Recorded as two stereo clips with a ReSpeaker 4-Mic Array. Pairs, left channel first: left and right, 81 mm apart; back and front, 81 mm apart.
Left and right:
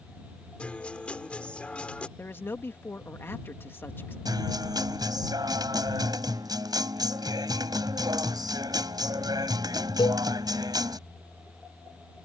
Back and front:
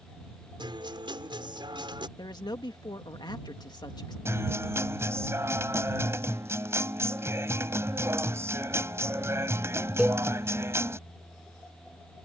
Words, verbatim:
There is no before or after to such experience.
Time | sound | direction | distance
0.6 | a guitar | 15° left | ?
2.2 | a man speaking | 150° left | ?
4.2 | a guitar | 55° right | ?
10.0 | a cowbell | 75° left | ?